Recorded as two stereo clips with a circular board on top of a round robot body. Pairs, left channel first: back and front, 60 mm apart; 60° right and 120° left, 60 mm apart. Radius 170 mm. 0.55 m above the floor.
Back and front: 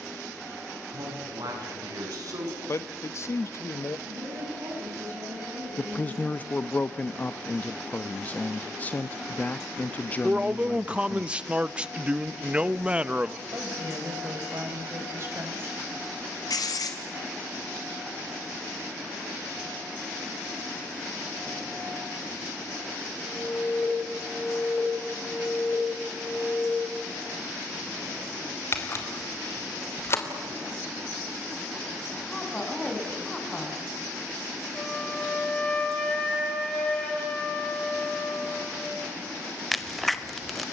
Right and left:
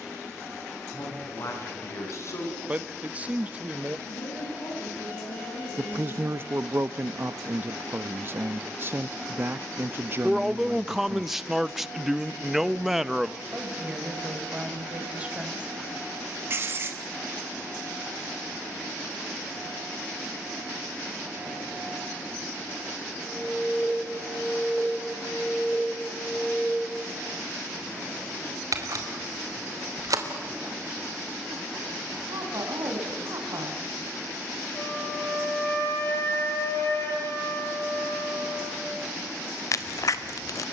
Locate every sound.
0.9 s a man speaking: 15° right, 6.5 m; by 2.6 s 25° right, 5.5 m
2.7 s a man speaking: straight behind, 1.1 m
4.1 s a woman speaking: 40° right, 7.5 m
5.8 s a man speaking: 130° left, 0.9 m
10.2 s a man speaking: 40° left, 1.0 m
13.5 s a woman speaking: 50° left, 4 m
16.5 s writing: 170° left, 3 m
23.2 s an alarm: 45° right, 6.5 m
28.7 s a camera shutter: 135° left, 3 m
32.3 s a woman speaking: 95° left, 5.5 m
34.8 s a flute: 105° right, 5.5 m
39.7 s a crack: 95° right, 0.6 m